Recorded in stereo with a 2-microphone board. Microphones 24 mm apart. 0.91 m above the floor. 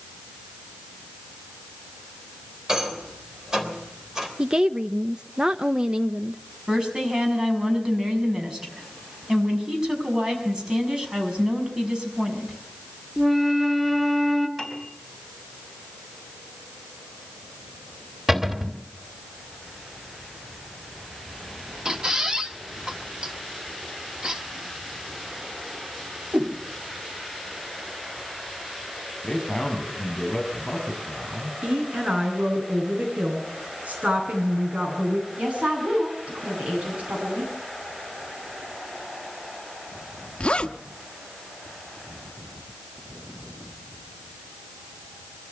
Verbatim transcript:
He gave readings, not only in England. First they had and I wanted to marry the minister. And when he took a wife in Standish, I was known to be disappointed. They found it and they let the bucket down. He and I rode over the hill, stopping when we got home. Yes, I will, declared the agent stubbornly.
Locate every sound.
2.7 s a rattle: 25° right (ahead or behind), 3 m
4.4 s a woman speaking: 35° right (ahead or behind), 0.6 m
6.7 s a woman speaking: 30° right (ahead or behind), 6.5 m
13.2 s a flute: 5° right (ahead or behind), 1.8 m
14.6 s a piano: centre (ahead or behind), 4.5 m
18.3 s a cupboard door: 25° right (ahead or behind), 2.5 m
21.9 s a squeak: 35° right (ahead or behind), 1.5 m
26.3 s a whoosh: 65° right (ahead or behind), 2.5 m
29.2 s a man speaking: 35° left (ahead or behind), 6 m
31.6 s a woman speaking: 60° right (ahead or behind), 8.5 m
35.4 s a woman speaking: 60° right (ahead or behind), 9 m
40.4 s a zipper: 50° left (ahead or behind), 0.8 m